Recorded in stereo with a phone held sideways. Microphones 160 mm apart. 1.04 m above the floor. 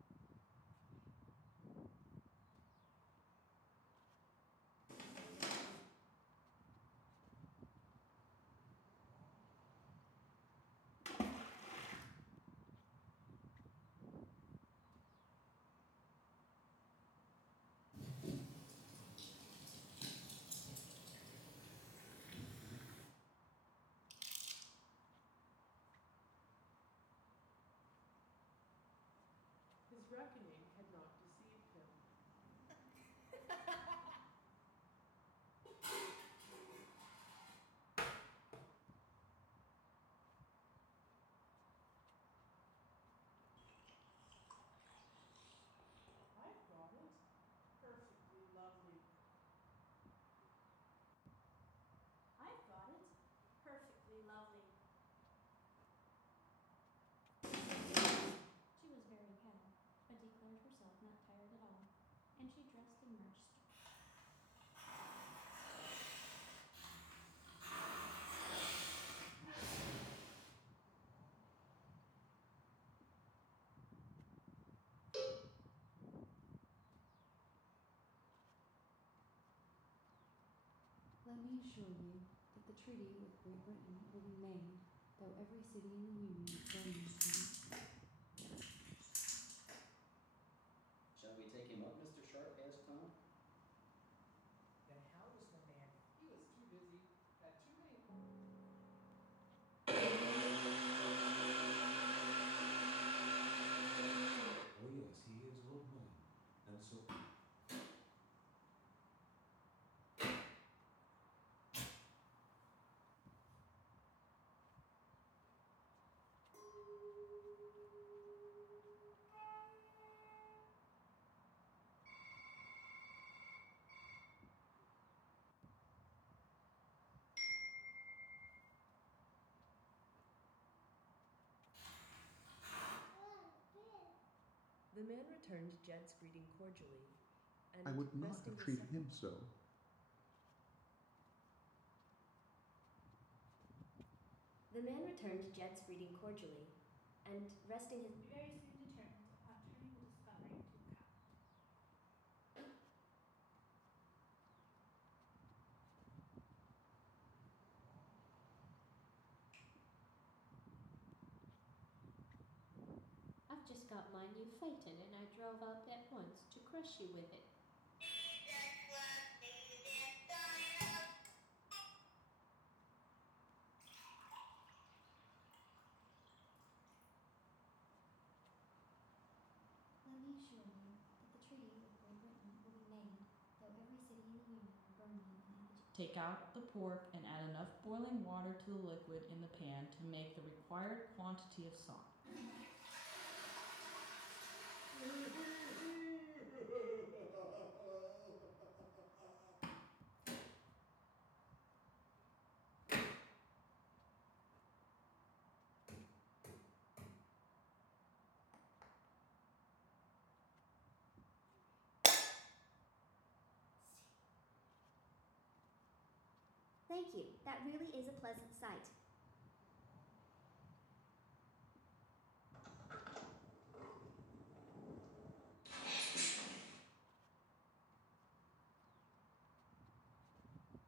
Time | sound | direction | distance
4.9 | a crack | 60° left (ahead or behind) | 1.0 m
11.1 | a splash | 45° left (ahead or behind) | 0.8 m
17.9 | running footsteps | 40° left (ahead or behind) | 3.5 m
24.1 | crumpling | 45° right (ahead or behind) | 0.7 m
29.9 | a woman speaking | 75° left (ahead or behind) | 1.4 m
32.4 | laughter | 50° right (ahead or behind) | 0.8 m
35.6 | dishes clattering | 50° left (ahead or behind) | 1.8 m
38.0 | a door slam | 70° left (ahead or behind) | 0.9 m
43.6 | chewing | 30° left (ahead or behind) | 1.3 m
46.4 | a woman speaking | 55° right (ahead or behind) | 1.1 m
52.4 | a woman speaking | 10° right (ahead or behind) | 2.0 m
57.4 | a crack | 55° left (ahead or behind) | 0.8 m
58.8 | a woman speaking | 50° left (ahead or behind) | 1.4 m
63.7 | a hiss | 10° left (ahead or behind) | 1.5 m
66.7 | a hiss | 30° right (ahead or behind) | 1.8 m
69.4 | a whoosh | 25° right (ahead or behind) | 1.7 m
75.1 | a cowbell | 5° right (ahead or behind) | 1.5 m
81.2 | a woman speaking | 30° left (ahead or behind) | 0.6 m
86.5 | crushing | 5° left (ahead or behind) | 1.5 m
88.4 | crushing | 65° left (ahead or behind) | 4 m
91.2 | a man speaking | 85° left | 1.7 m
94.9 | a man speaking | 60° right (ahead or behind) | 3.5 m
96.2 | a woman speaking | 50° left (ahead or behind) | 1.8 m
98.1 | a piano | 45° left (ahead or behind) | 1.0 m
99.9 | a blender | 35° right (ahead or behind) | 0.7 m
104.8 | a man speaking | 35° right (ahead or behind) | 2.5 m
107.1 | a door slam | 45° right (ahead or behind) | 2.5 m
111.7 | tearing paper | 45° left (ahead or behind) | 1.6 m
116.5 | a clink | 20° right (ahead or behind) | 2 m
119.3 | a flute | 50° left (ahead or behind) | 1.6 m
122.0 | typing on a keyboard | 45° right (ahead or behind) | 3 m
127.4 | a chime | 45° left (ahead or behind) | 2.5 m
131.7 | a hiss | 80° left | 2.5 m
133.1 | a child speaking | 30° left (ahead or behind) | 1.8 m
134.9 | a woman speaking | 70° right (ahead or behind) | 0.6 m
137.8 | a man speaking | 20° left (ahead or behind) | 0.5 m
144.7 | a woman speaking | 50° left (ahead or behind) | 1.0 m
148.2 | a woman speaking | 70° left (ahead or behind) | 3.5 m
152.6 | a snare drum | 45° right (ahead or behind) | 3.5 m
159.5 | a finger snap | 50° left (ahead or behind) | 3 m
163.5 | a woman speaking | 30° left (ahead or behind) | 0.7 m
168.0 | singing | 35° left (ahead or behind) | 1.3 m
170.8 | a thud | 60° right (ahead or behind) | 1.1 m
173.8 | a splash | 50° left (ahead or behind) | 1.9 m
180.1 | a woman speaking | 25° left (ahead or behind) | 1.6 m
185.9 | a woman speaking | 30° right (ahead or behind) | 0.9 m
192.2 | a toilet flushing | 25° right (ahead or behind) | 2.5 m
194.9 | laughter | 50° right (ahead or behind) | 3 m
199.6 | a door slam | 60° left (ahead or behind) | 0.6 m
205.9 | knocking | 65° left (ahead or behind) | 4 m
208.5 | a crack | 45° left (ahead or behind) | 1.4 m
212.0 | breaking glass | 50° right (ahead or behind) | 0.7 m
213.8 | whispering | 75° left (ahead or behind) | 3.5 m
216.9 | a woman speaking | 15° right (ahead or behind) | 0.6 m
222.5 | a sliding door | 5° right (ahead or behind) | 1.5 m
225.7 | a sneeze | 70° left (ahead or behind) | 2 m